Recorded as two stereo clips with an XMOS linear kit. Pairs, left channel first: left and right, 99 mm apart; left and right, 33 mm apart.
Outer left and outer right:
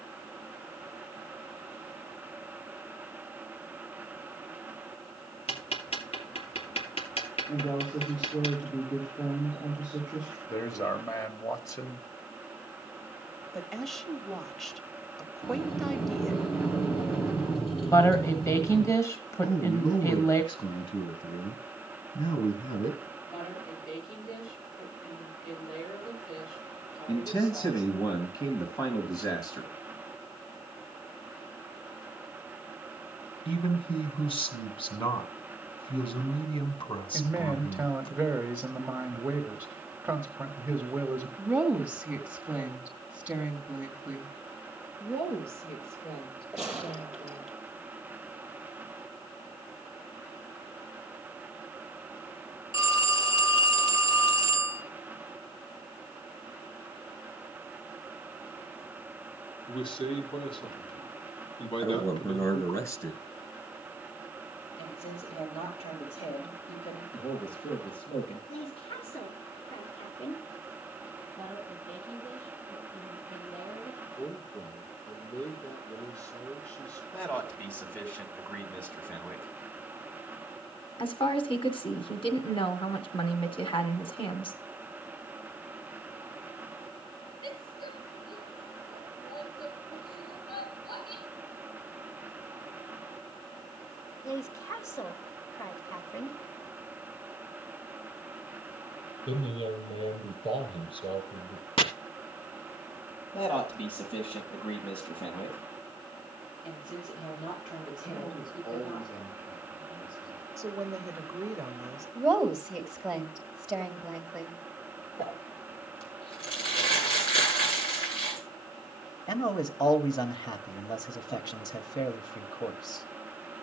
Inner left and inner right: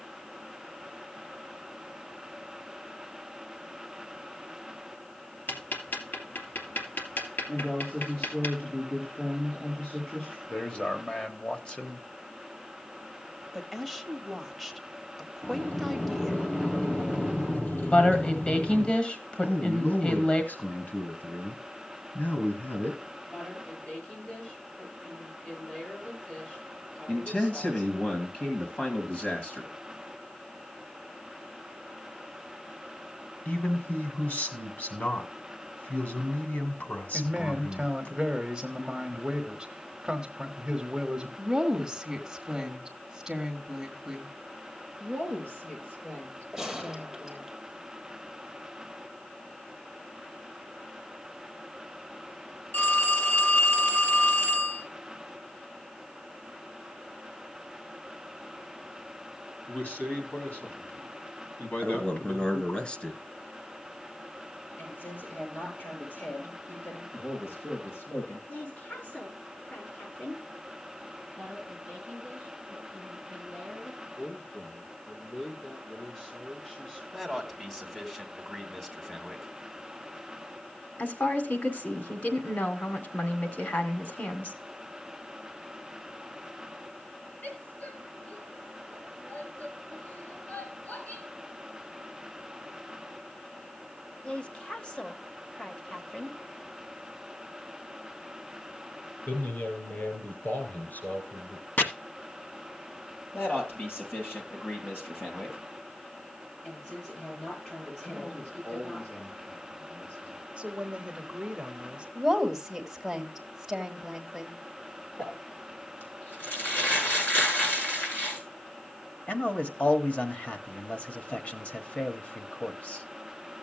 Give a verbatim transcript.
And also he still like to be a good friend, Uncle Citrus. There's our man, Watson. But as she watched, a quaint idea. Butter a baking dish, put oh, in Lord, a layer. Now we have it. Butter a baking dish, put in a layer of the fish. In ten seventy-one came the final disaster. Even he who sleeps not feels a medium press. In man, talent varies and the mind wavers. Consequently, his will is... Rose, he exclaimed, staring blankly. Rose, he exclaimed, staring blankly. He was saved by a supplicant. And by that want Bernard arrested. And since it had not turned its head, he put it... The hole was filled with smoke and... His castle, proud captain. Butter a baking dish, put in a layer of... Old Bernard had made that woman sorry she spoke. That ought to be sufficient, agreed Mister Fenwick. As far as he could see, he didn't know how much money Mitya had in his hands. His castle, cried Catherine. Then the young man bethought himself of the... That ought to be sufficient, agreed Mister Fenwick. And since it had not turned its head, he could always not... unhappy unless he... So when they had agreed on this... Rose, he exclaimed, staring blankly. Emerald is always unhappy unless his affections have fairly free course.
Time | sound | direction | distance
5.5 | ticking | 80° left | 2 m
7.5 | a woman speaking | 40° left (ahead or behind) | 4.5 m
10.5 | a man speaking | 35° left (ahead or behind) | 1.3 m
13.5 | a woman speaking | 5° left (ahead or behind) | 1.2 m
15.4 | a sliding door | 70° left (ahead or behind) | 5 m
17.9 | a woman speaking | 30° left (ahead or behind) | 1.5 m
19.4 | a man speaking | 55° left (ahead or behind) | 2.5 m
23.3 | a woman speaking | 40° left (ahead or behind) | 7 m
27.1 | a man speaking | 45° left (ahead or behind) | 2 m
33.5 | a man speaking | 60° left (ahead or behind) | 2.5 m
37.1 | a man speaking | 20° right (ahead or behind) | 1.2 m
41.4 | a woman speaking | 10° right (ahead or behind) | 1.9 m
45.0 | a woman speaking | 60° left (ahead or behind) | 7 m
46.5 | a gunshot | 5° right (ahead or behind) | 1.6 m
52.7 | a phone ringing | 60° left (ahead or behind) | 3 m
59.7 | a man speaking | 60° left (ahead or behind) | 2.5 m
61.8 | a man speaking | 35° left (ahead or behind) | 1.8 m
64.8 | a woman speaking | 75° left (ahead or behind) | 5.5 m
67.1 | a man speaking | 65° left (ahead or behind) | 8 m
68.5 | a woman speaking | 75° left (ahead or behind) | 4.5 m
71.4 | a woman speaking | 60° left (ahead or behind) | 7.5 m
74.2 | a man speaking | 15° left (ahead or behind) | 6.5 m
77.1 | a man speaking | 15° left (ahead or behind) | 2.5 m
81.0 | a woman speaking | 65° left (ahead or behind) | 2 m
87.4 | a woman speaking | 55° left (ahead or behind) | 4 m
94.2 | a woman speaking | 30° left (ahead or behind) | 1.2 m
99.3 | a man speaking | 55° left (ahead or behind) | 6 m
101.8 | chopping | 70° left (ahead or behind) | 1.1 m
103.3 | a man speaking | 65° left (ahead or behind) | 8 m
106.6 | a woman speaking | 45° left (ahead or behind) | 8 m
108.0 | a man speaking | 50° left (ahead or behind) | 6 m
110.6 | a woman speaking | 30° right (ahead or behind) | 0.9 m
112.2 | a woman speaking | 5° right (ahead or behind) | 1.8 m
115.2 | crumpling | 65° left (ahead or behind) | 4.5 m
119.3 | a man speaking | 45° left (ahead or behind) | 1.2 m